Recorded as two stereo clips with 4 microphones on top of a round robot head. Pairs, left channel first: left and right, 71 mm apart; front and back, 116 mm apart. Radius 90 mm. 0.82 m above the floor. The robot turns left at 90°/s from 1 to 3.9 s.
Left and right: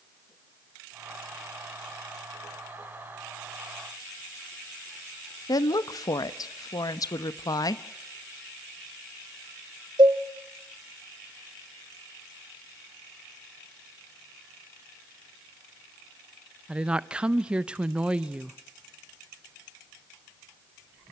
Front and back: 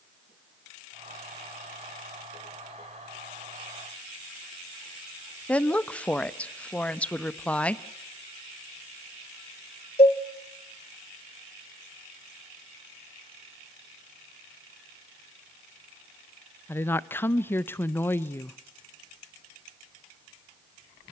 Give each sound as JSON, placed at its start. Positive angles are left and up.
{"t": 5.5, "sound": "a woman speaking", "azimuth_deg": 75, "distance_m": 0.9}
{"t": 10.0, "sound": "a cowbell", "azimuth_deg": -50, "distance_m": 1.0}
{"t": 16.7, "sound": "a woman speaking", "azimuth_deg": -40, "distance_m": 0.8}